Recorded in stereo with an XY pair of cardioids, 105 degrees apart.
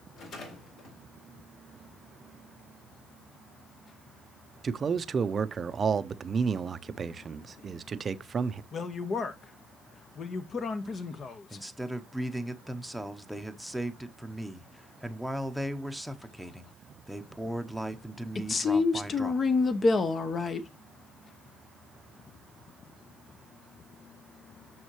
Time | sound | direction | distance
0.2 | a rattle | 70° left | 3.5 m
4.6 | a man speaking | 35° right | 0.6 m
8.7 | a woman speaking | 50° left | 1.3 m
11.5 | a man speaking | straight ahead | 0.9 m
18.4 | a woman speaking | 40° left | 1.1 m